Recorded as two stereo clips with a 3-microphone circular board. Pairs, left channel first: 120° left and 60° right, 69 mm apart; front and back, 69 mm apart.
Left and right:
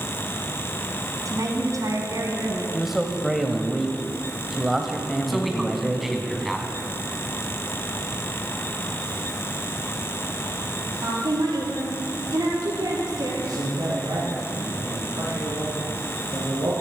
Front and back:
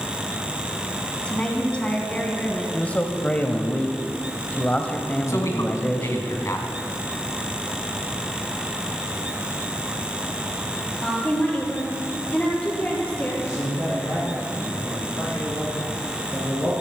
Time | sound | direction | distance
1.2 | a woman speaking | 70° right | 2.5 m
2.7 | a man speaking | 15° left | 1.0 m
5.3 | a man speaking | 30° left | 2.0 m
11.0 | a woman speaking | 65° right | 7 m
13.4 | a man speaking | 40° right | 5 m